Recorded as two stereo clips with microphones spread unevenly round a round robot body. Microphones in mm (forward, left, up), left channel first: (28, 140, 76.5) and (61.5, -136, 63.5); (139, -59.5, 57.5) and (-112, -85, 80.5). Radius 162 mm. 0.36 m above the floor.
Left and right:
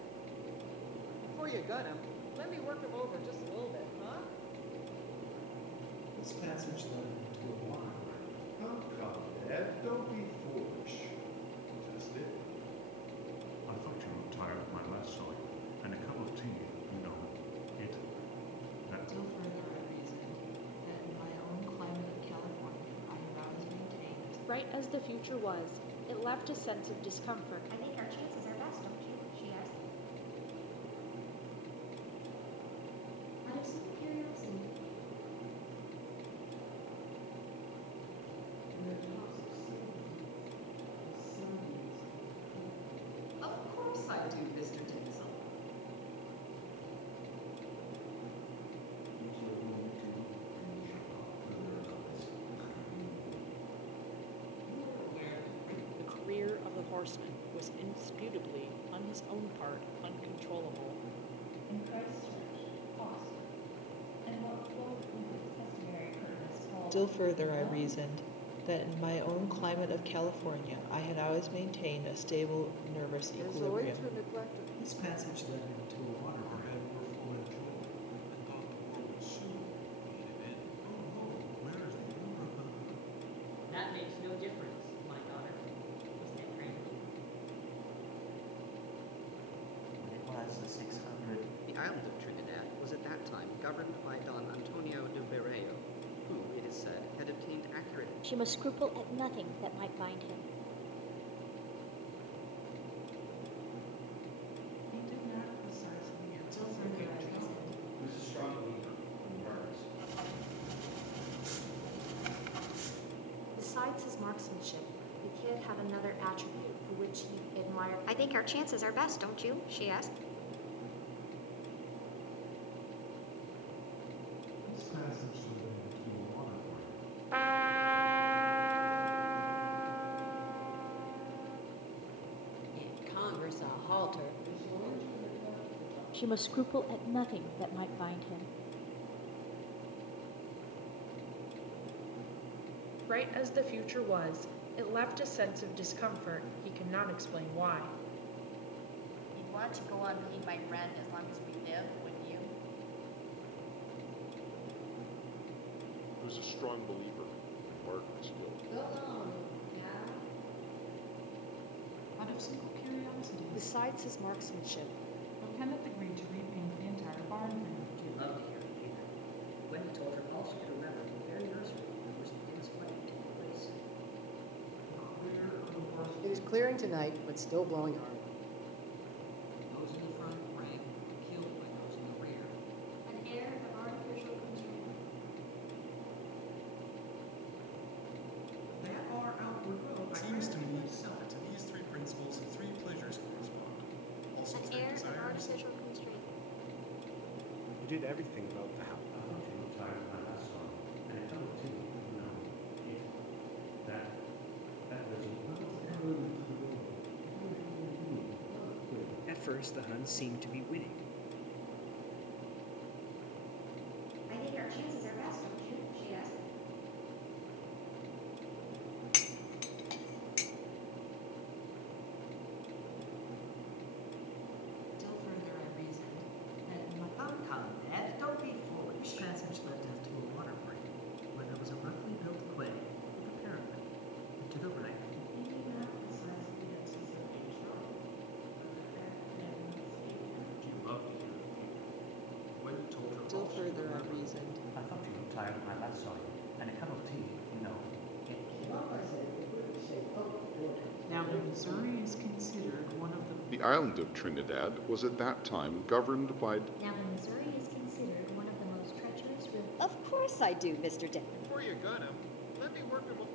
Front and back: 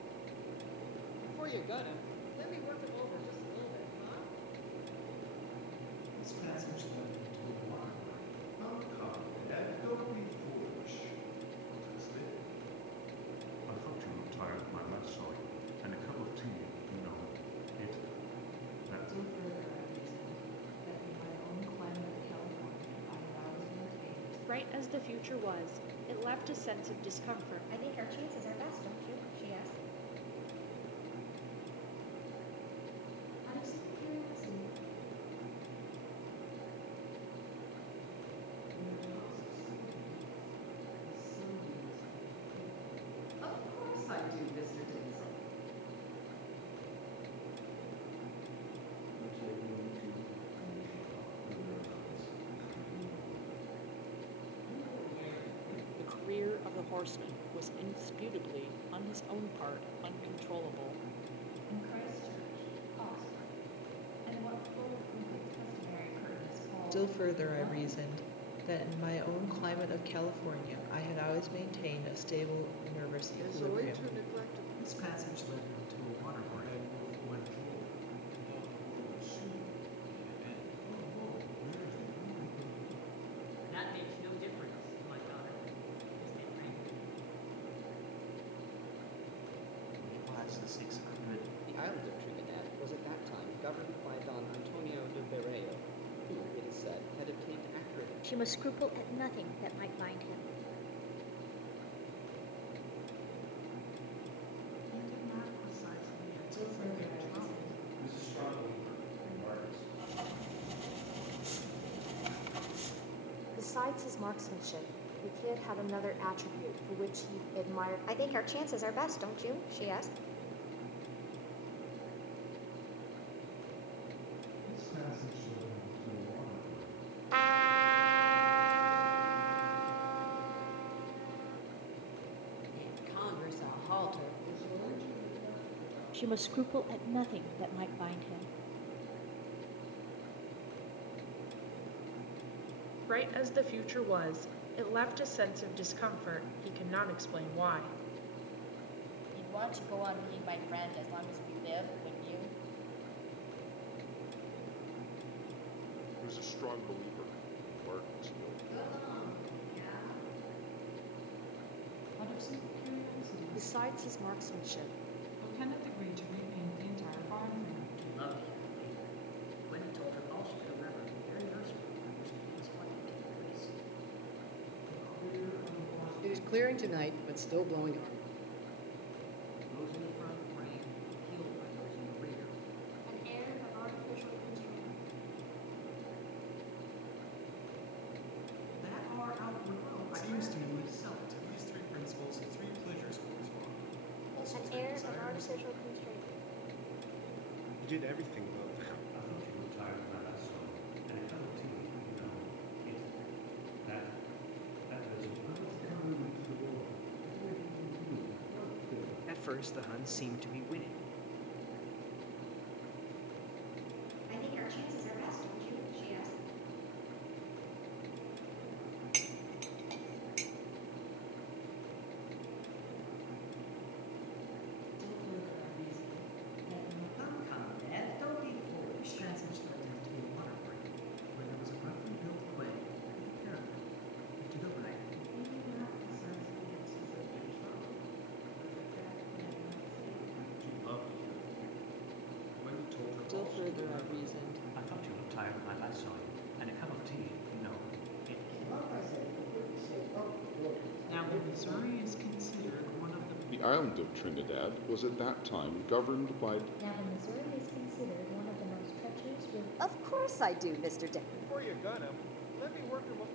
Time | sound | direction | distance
1.2 | a woman speaking | 45° right | 1.3 m
6.2 | a man speaking | 35° left | 8 m
8.6 | a man speaking | 40° left | 7.5 m
13.7 | a man speaking | 140° left | 3 m
19.1 | a woman speaking | 85° left | 4 m
24.5 | a woman speaking | 150° left | 1.2 m
27.7 | a woman speaking | 120° right | 1.9 m
33.5 | a woman speaking | 45° left | 5.5 m
38.7 | a woman speaking | 155° left | 6.5 m
43.4 | a woman speaking | 90° left | 5.5 m
49.2 | a man speaking | 130° left | 6.5 m
54.6 | a man speaking | 75° left | 8.5 m
56.0 | a woman speaking | 120° right | 0.9 m
61.7 | a woman speaking | 165° left | 2.5 m
66.9 | a woman speaking | 40° left | 1.4 m
73.4 | a woman speaking | 175° left | 1.5 m
74.8 | a man speaking | 30° left | 4.5 m
76.5 | a man speaking | 125° left | 3.5 m
80.8 | a man speaking | 70° left | 4.5 m
83.7 | a woman speaking | 20° left | 4 m
90.0 | a man speaking | straight behind | 3 m
91.7 | a man speaking | 115° left | 1.1 m
98.2 | a woman speaking | 20° right | 1.1 m
104.9 | a woman speaking | 35° left | 4.5 m
106.5 | a woman speaking | 125° left | 5.5 m
108.0 | a man speaking | 175° right | 7.5 m
110.0 | writing | 110° right | 3 m
113.5 | a woman speaking | 95° right | 1.7 m
118.1 | a woman speaking | 75° left | 1.3 m
124.7 | a man speaking | 130° left | 3 m
127.3 | a trumpet | 165° right | 0.7 m
132.8 | a woman speaking | 45° left | 2 m
134.4 | a woman speaking | 145° right | 8.5 m
136.1 | a woman speaking | 145° left | 0.8 m
143.1 | a woman speaking | 135° right | 1.5 m
149.3 | a woman speaking | 105° right | 3 m
156.2 | a man speaking | 40° left | 1.1 m
158.7 | a woman speaking | 25° left | 7.5 m
162.2 | a woman speaking | 75° left | 3.5 m
163.5 | a woman speaking | 145° left | 1.1 m
165.4 | a woman speaking | 165° right | 3.5 m
168.0 | a man speaking | 40° left | 5 m
174.9 | a woman speaking | 75° left | 5 m
176.2 | a man speaking | 150° right | 1.4 m
179.7 | a man speaking | 100° left | 4 m
183.1 | a woman speaking | 170° right | 5.5 m
188.8 | a man speaking | 45° left | 5.5 m
190.1 | a man speaking | 55° left | 3 m
194.5 | a woman speaking | 100° left | 1.4 m
197.8 | a man speaking | 160° right | 1.2 m
199.1 | a man speaking | straight behind | 7 m
205.4 | a man speaking | 155° right | 6 m
209.3 | a man speaking | 80° left | 0.9 m
214.3 | a woman speaking | 165° right | 9 m
219.1 | cutlery clinking | 125° left | 0.5 m
225.0 | a woman speaking | 115° left | 4 m
227.2 | a man speaking | 65° left | 4 m
229.0 | a man speaking | 60° left | 4.5 m
235.3 | a woman speaking | 95° left | 6.5 m
240.6 | a man speaking | 135° left | 3.5 m
243.3 | a woman speaking | 125° right | 1.3 m
244.8 | a man speaking | straight behind | 4 m
248.5 | a man speaking | 170° left | 10 m
251.1 | a woman speaking | 5° right | 4 m
253.5 | a man speaking | 5° left | 1.1 m
256.8 | a woman speaking | 80° left | 1.7 m
259.8 | a woman speaking | 110° left | 0.8 m
261.3 | a woman speaking | 80° left | 1.3 m